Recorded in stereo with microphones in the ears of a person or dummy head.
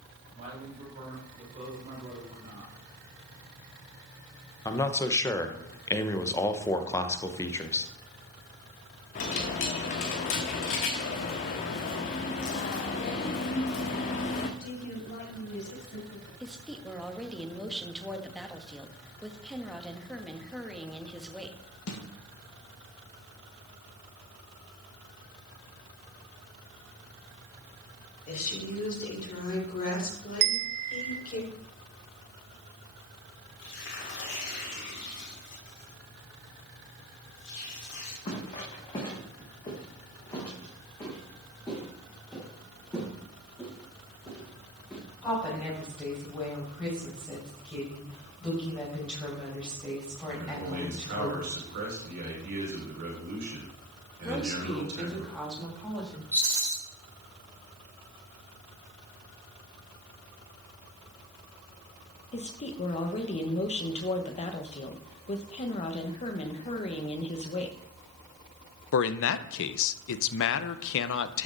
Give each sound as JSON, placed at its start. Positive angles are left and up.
{"t": 0.3, "sound": "a man speaking", "side_deg": -35, "distance_m": 5.0}
{"t": 4.7, "sound": "a man speaking", "side_deg": 15, "distance_m": 1.0}
{"t": 9.2, "sound": "a dropped coin", "side_deg": 35, "distance_m": 1.1}
{"t": 14.6, "sound": "a woman speaking", "side_deg": 50, "distance_m": 6.0}
{"t": 16.4, "sound": "a woman speaking", "side_deg": 5, "distance_m": 1.4}
{"t": 21.9, "sound": "a snare drum", "side_deg": 75, "distance_m": 2.0}
{"t": 28.3, "sound": "a woman speaking", "side_deg": 45, "distance_m": 5.0}
{"t": 30.4, "sound": "a bell", "side_deg": -50, "distance_m": 1.0}
{"t": 33.6, "sound": "tearing paper", "side_deg": 60, "distance_m": 3.0}
{"t": 38.3, "sound": "footsteps", "side_deg": 25, "distance_m": 4.0}
{"t": 45.2, "sound": "a woman speaking", "side_deg": -5, "distance_m": 5.5}
{"t": 50.3, "sound": "a man speaking", "side_deg": -55, "distance_m": 5.5}
{"t": 54.2, "sound": "a woman speaking", "side_deg": 0, "distance_m": 3.0}
{"t": 56.3, "sound": "a rattle", "side_deg": 10, "distance_m": 5.5}
{"t": 62.3, "sound": "a woman speaking", "side_deg": 35, "distance_m": 1.3}
{"t": 68.9, "sound": "a man speaking", "side_deg": 70, "distance_m": 0.7}